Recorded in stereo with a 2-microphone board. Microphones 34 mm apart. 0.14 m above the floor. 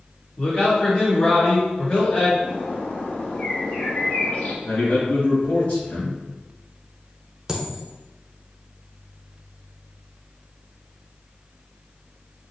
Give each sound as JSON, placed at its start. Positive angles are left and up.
{"t": 0.4, "sound": "a man speaking", "side_deg": 30, "distance_m": 1.9}
{"t": 2.4, "sound": "a bird", "side_deg": 45, "distance_m": 1.1}
{"t": 4.7, "sound": "a man speaking", "side_deg": 40, "distance_m": 1.7}
{"t": 7.5, "sound": "a dropped coin", "side_deg": -15, "distance_m": 0.6}